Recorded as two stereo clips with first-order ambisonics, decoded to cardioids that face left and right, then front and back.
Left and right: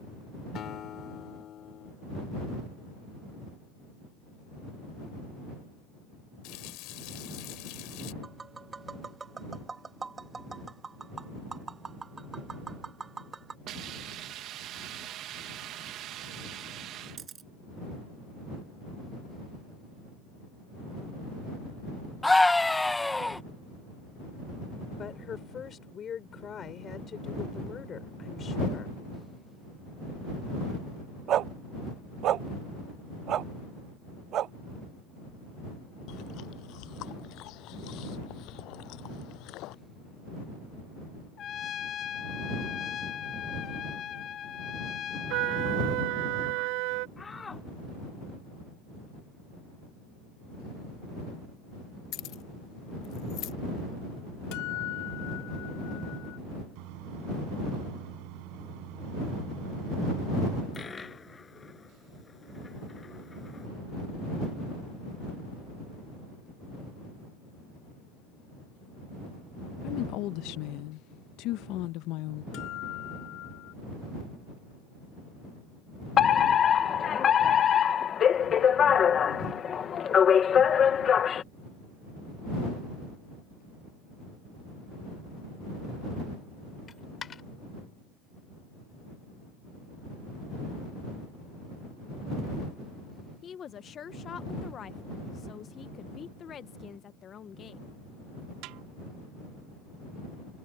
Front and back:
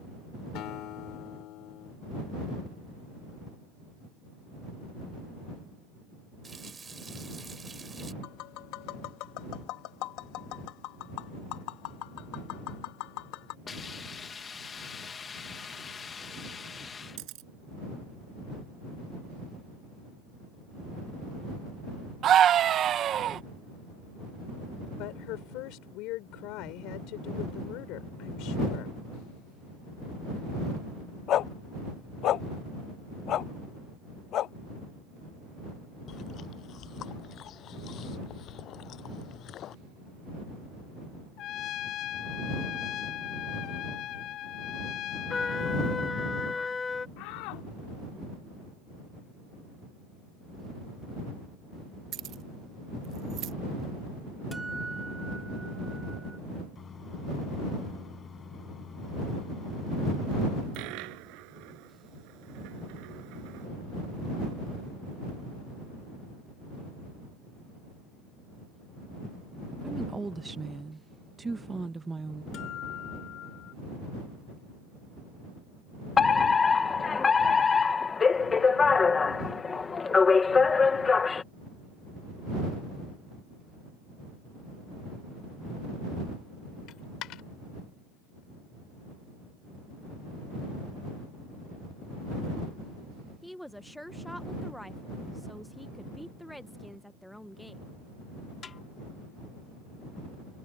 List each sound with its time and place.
0.6 s a guitar: 35° left
6.4 s a running tap: 105° left
8.2 s tapping: 20° right
13.7 s a hiss: 65° right
17.2 s a camera shutter: 155° right
22.2 s a scream: 170° left
25.0 s a woman speaking: 25° left
31.3 s a dog barking: 45° right
36.1 s chewing: 55° left
41.4 s a trumpet: 35° left
45.3 s a trumpet: 75° right
47.2 s a shout: 15° left
52.1 s keys jangling: 130° left
54.5 s a guitar: 100° left
56.8 s a microwave: 70° right
60.7 s a dropped coin: 165° left
69.8 s a woman speaking: 105° left
72.5 s a guitar: 50° left
76.2 s a fire alarm: 55° left
86.9 s a dropped coin: 25° left
93.4 s a woman speaking: 85° left
98.6 s a snare drum: 65° right